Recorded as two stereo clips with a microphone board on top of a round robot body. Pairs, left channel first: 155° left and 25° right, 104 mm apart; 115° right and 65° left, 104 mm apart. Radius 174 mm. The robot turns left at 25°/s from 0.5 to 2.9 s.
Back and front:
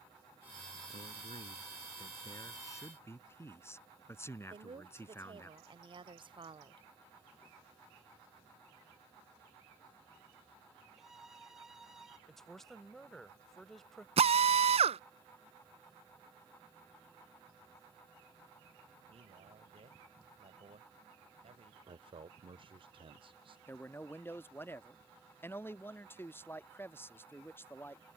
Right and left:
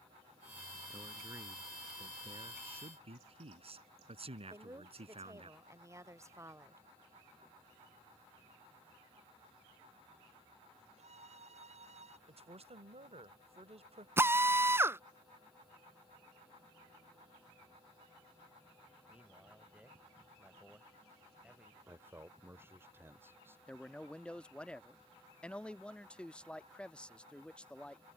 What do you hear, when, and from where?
0.9 s a man speaking: 140° left; by 5.5 s 90° left
4.5 s a woman speaking: 10° left
11.0 s a violin: 65° left
12.3 s a woman speaking: 70° left
14.2 s a drill: straight ahead
19.1 s a man speaking: 10° right
21.9 s a man speaking: straight ahead
23.7 s a man speaking: straight behind